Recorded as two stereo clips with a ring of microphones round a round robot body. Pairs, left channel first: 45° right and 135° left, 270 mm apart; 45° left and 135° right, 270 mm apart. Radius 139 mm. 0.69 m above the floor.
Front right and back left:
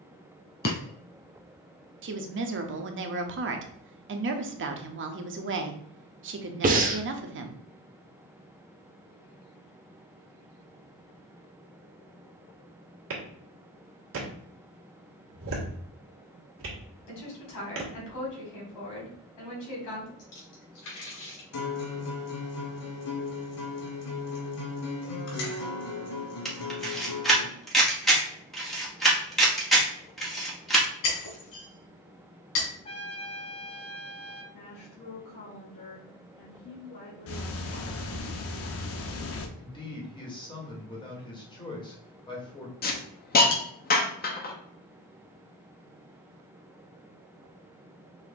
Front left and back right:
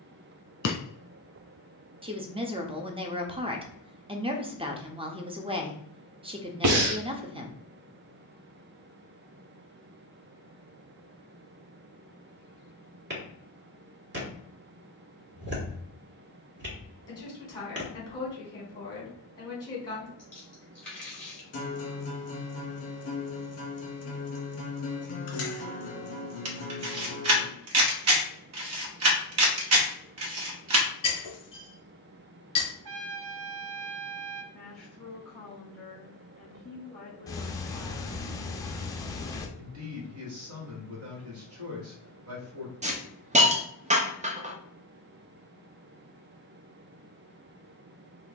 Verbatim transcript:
She was miserable when they were apart, and nervous about him while he was away. She could never see enough of him. Interest retired, and poetry came forward, and when she had gone to... Astro Colander, and he lightly untied. Indeed, he is summoned without his choice by fortune.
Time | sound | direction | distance
0.6 | breaking glass | 5° left | 1.1 m
2.0 | a woman speaking | 160° left | 0.8 m
6.6 | breathing | 165° right | 0.7 m
13.1 | a clap | 175° left | 1.5 m
17.1 | a woman speaking | 30° right | 3 m
20.2 | a splash | 40° right | 2.5 m
21.5 | a guitar | 15° right | 1.7 m
26.4 | a camera shutter | 135° right | 1.3 m
31.0 | breaking glass | 25° right | 2.5 m
32.9 | a trumpet | 115° right | 0.8 m
34.5 | a woman speaking | 45° right | 2.5 m
37.3 | ticking | 30° right | 0.7 m
39.6 | a man speaking | 115° right | 1.6 m
42.8 | a hiss | 80° right | 0.8 m